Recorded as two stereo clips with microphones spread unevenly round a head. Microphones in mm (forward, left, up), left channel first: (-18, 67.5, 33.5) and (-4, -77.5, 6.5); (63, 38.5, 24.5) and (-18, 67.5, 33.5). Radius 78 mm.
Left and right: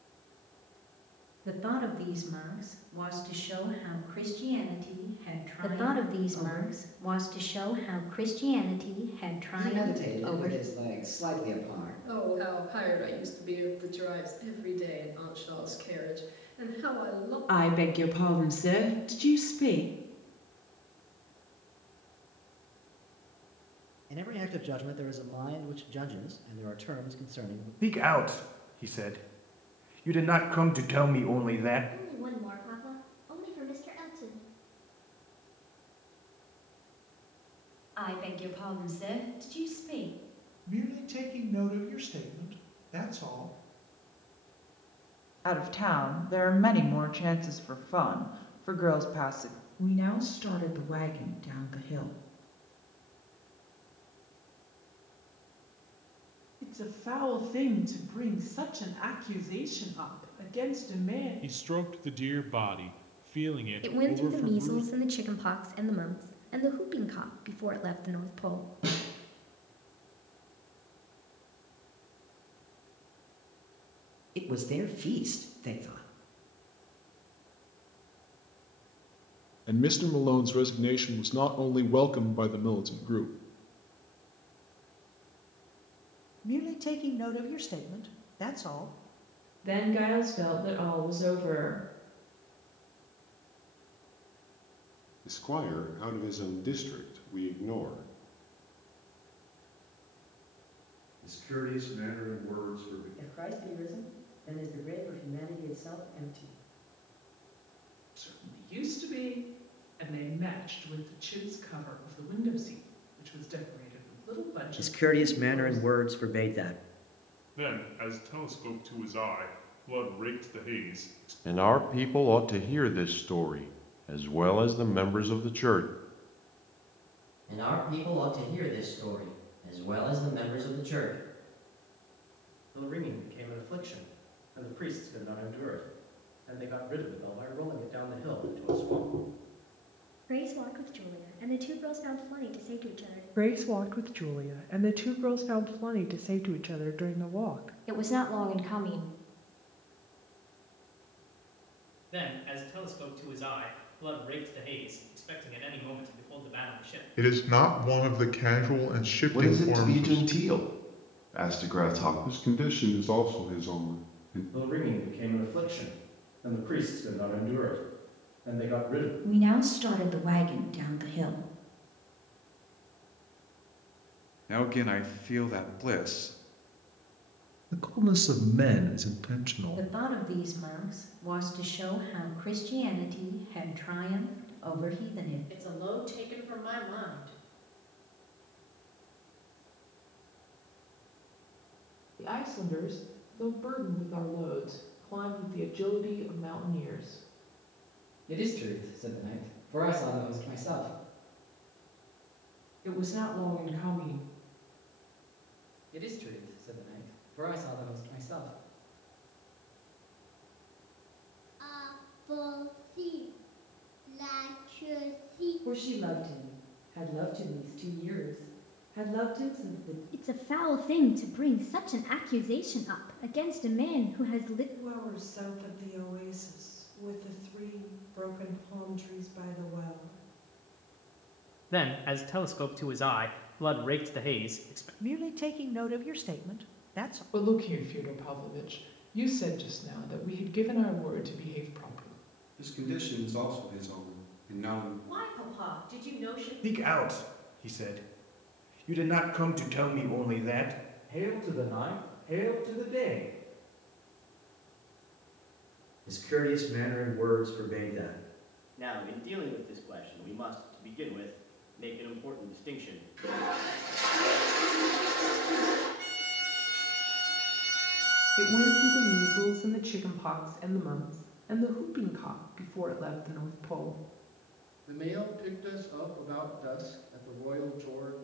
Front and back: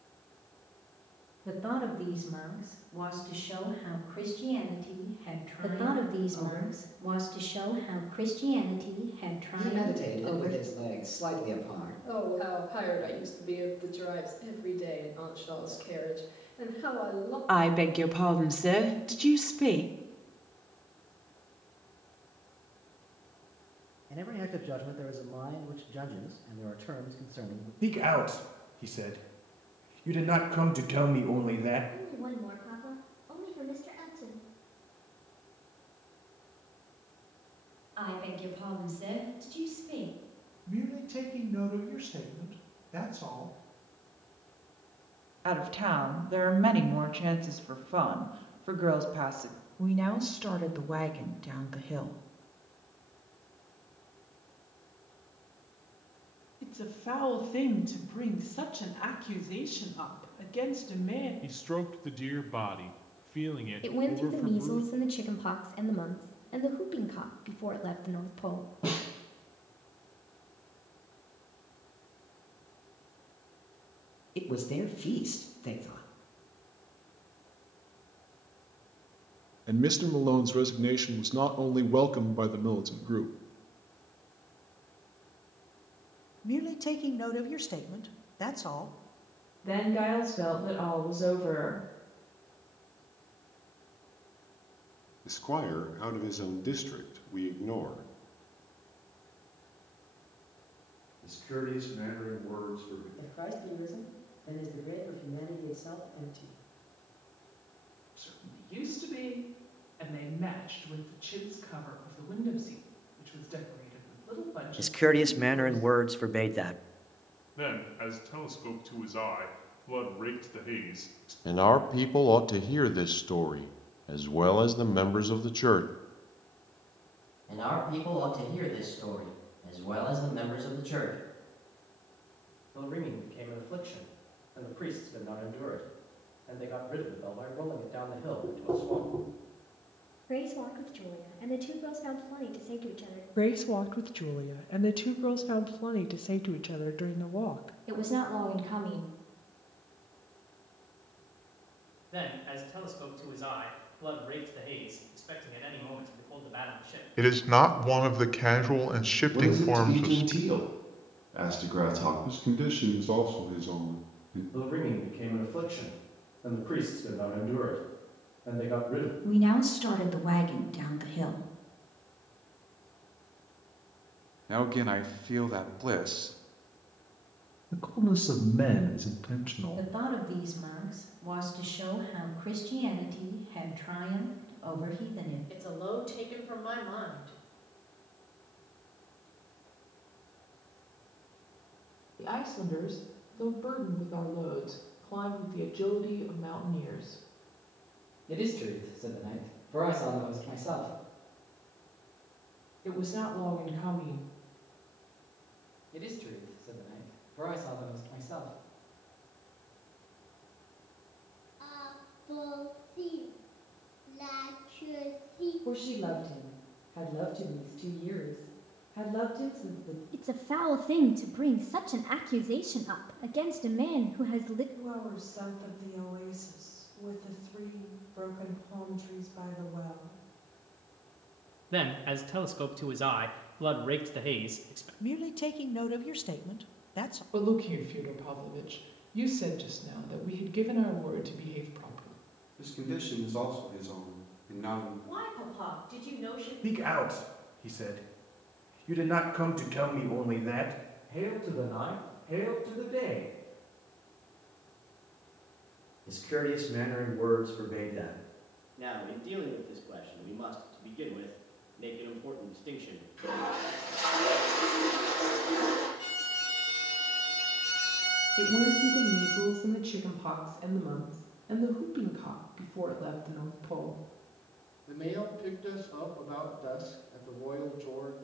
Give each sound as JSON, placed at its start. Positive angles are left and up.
{"t": 1.4, "sound": "a woman speaking", "azimuth_deg": -115, "distance_m": 1.3}
{"t": 5.6, "sound": "a woman speaking", "azimuth_deg": -170, "distance_m": 2.0}
{"t": 9.6, "sound": "a man speaking", "azimuth_deg": -50, "distance_m": 3.0}
{"t": 12.0, "sound": "a woman speaking", "azimuth_deg": -80, "distance_m": 2.5}
{"t": 17.5, "sound": "a woman speaking", "azimuth_deg": 65, "distance_m": 0.8}
{"t": 24.1, "sound": "a man speaking", "azimuth_deg": -125, "distance_m": 0.8}
{"t": 27.8, "sound": "a man speaking", "azimuth_deg": -165, "distance_m": 1.0}
{"t": 31.9, "sound": "a woman speaking", "azimuth_deg": -135, "distance_m": 1.3}
{"t": 38.0, "sound": "a woman speaking", "azimuth_deg": 180, "distance_m": 2.5}
{"t": 40.7, "sound": "a man speaking", "azimuth_deg": -120, "distance_m": 1.9}
{"t": 45.5, "sound": "a woman speaking", "azimuth_deg": 165, "distance_m": 1.0}
{"t": 49.8, "sound": "a woman speaking", "azimuth_deg": 70, "distance_m": 0.9}
{"t": 56.6, "sound": "a woman speaking", "azimuth_deg": -15, "distance_m": 1.8}
{"t": 61.4, "sound": "a man speaking", "azimuth_deg": -100, "distance_m": 0.6}
{"t": 63.8, "sound": "a woman speaking", "azimuth_deg": -60, "distance_m": 0.9}
{"t": 68.8, "sound": "a snare drum", "azimuth_deg": -90, "distance_m": 3.0}
{"t": 74.3, "sound": "a woman speaking", "azimuth_deg": -45, "distance_m": 1.0}
{"t": 79.7, "sound": "a man speaking", "azimuth_deg": 155, "distance_m": 0.6}
{"t": 86.4, "sound": "a man speaking", "azimuth_deg": 30, "distance_m": 0.8}
{"t": 89.6, "sound": "a woman speaking", "azimuth_deg": -85, "distance_m": 1.1}
{"t": 95.2, "sound": "a man speaking", "azimuth_deg": 25, "distance_m": 1.0}
{"t": 101.2, "sound": "a man speaking", "azimuth_deg": -75, "distance_m": 3.5}
{"t": 103.2, "sound": "a man speaking", "azimuth_deg": 15, "distance_m": 2.5}
{"t": 108.2, "sound": "a woman speaking", "azimuth_deg": -95, "distance_m": 3.5}
{"t": 114.8, "sound": "a man speaking", "azimuth_deg": 65, "distance_m": 0.6}
{"t": 117.6, "sound": "a man speaking", "azimuth_deg": -45, "distance_m": 1.4}
{"t": 121.5, "sound": "a man speaking", "azimuth_deg": 15, "distance_m": 0.5}
{"t": 127.5, "sound": "a man speaking", "azimuth_deg": -55, "distance_m": 5.0}
{"t": 132.7, "sound": "a man speaking", "azimuth_deg": -85, "distance_m": 4.0}
{"t": 138.4, "sound": "knocking", "azimuth_deg": -125, "distance_m": 0.5}
{"t": 140.3, "sound": "a woman speaking", "azimuth_deg": -65, "distance_m": 1.7}
{"t": 143.4, "sound": "a woman speaking", "azimuth_deg": -10, "distance_m": 0.7}
{"t": 147.9, "sound": "a woman speaking", "azimuth_deg": -170, "distance_m": 1.7}
{"t": 152.1, "sound": "a man speaking", "azimuth_deg": -130, "distance_m": 4.0}
{"t": 157.2, "sound": "a man speaking", "azimuth_deg": 65, "distance_m": 0.8}
{"t": 159.3, "sound": "a man speaking", "azimuth_deg": 180, "distance_m": 1.3}
{"t": 162.2, "sound": "a man speaking", "azimuth_deg": 175, "distance_m": 0.8}
{"t": 164.5, "sound": "a man speaking", "azimuth_deg": -85, "distance_m": 2.5}
{"t": 169.2, "sound": "a woman speaking", "azimuth_deg": -35, "distance_m": 1.5}
{"t": 174.5, "sound": "a man speaking", "azimuth_deg": 130, "distance_m": 0.8}
{"t": 177.7, "sound": "a man speaking", "azimuth_deg": -100, "distance_m": 0.8}
{"t": 179.8, "sound": "a woman speaking", "azimuth_deg": -145, "distance_m": 2.0}
{"t": 185.5, "sound": "a woman speaking", "azimuth_deg": -50, "distance_m": 4.0}
{"t": 192.2, "sound": "a woman speaking", "azimuth_deg": 20, "distance_m": 1.5}
{"t": 198.3, "sound": "a man speaking", "azimuth_deg": -105, "distance_m": 3.0}
{"t": 202.8, "sound": "a woman speaking", "azimuth_deg": -70, "distance_m": 4.0}
{"t": 205.9, "sound": "a man speaking", "azimuth_deg": -80, "distance_m": 3.5}
{"t": 211.6, "sound": "singing", "azimuth_deg": -70, "distance_m": 1.2}
{"t": 215.7, "sound": "a woman speaking", "azimuth_deg": -60, "distance_m": 1.8}
{"t": 220.1, "sound": "a woman speaking", "azimuth_deg": 135, "distance_m": 0.6}
{"t": 224.7, "sound": "a woman speaking", "azimuth_deg": -130, "distance_m": 4.0}
{"t": 231.7, "sound": "a man speaking", "azimuth_deg": 170, "distance_m": 0.5}
{"t": 235.0, "sound": "a man speaking", "azimuth_deg": -5, "distance_m": 0.5}
{"t": 237.3, "sound": "a woman speaking", "azimuth_deg": 155, "distance_m": 1.5}
{"t": 242.6, "sound": "a man speaking", "azimuth_deg": -105, "distance_m": 3.0}
{"t": 245.0, "sound": "a woman speaking", "azimuth_deg": -80, "distance_m": 3.5}
{"t": 246.6, "sound": "a man speaking", "azimuth_deg": -115, "distance_m": 1.6}
{"t": 251.1, "sound": "a man speaking", "azimuth_deg": -130, "distance_m": 2.5}
{"t": 256.1, "sound": "a man speaking", "azimuth_deg": -90, "distance_m": 4.5}
{"t": 258.8, "sound": "a man speaking", "azimuth_deg": -160, "distance_m": 2.5}
{"t": 263.2, "sound": "a toilet flushing", "azimuth_deg": -105, "distance_m": 4.5}
{"t": 266.0, "sound": "a violin", "azimuth_deg": -70, "distance_m": 4.0}
{"t": 268.4, "sound": "a woman speaking", "azimuth_deg": -160, "distance_m": 1.8}
{"t": 274.9, "sound": "a man speaking", "azimuth_deg": -60, "distance_m": 2.5}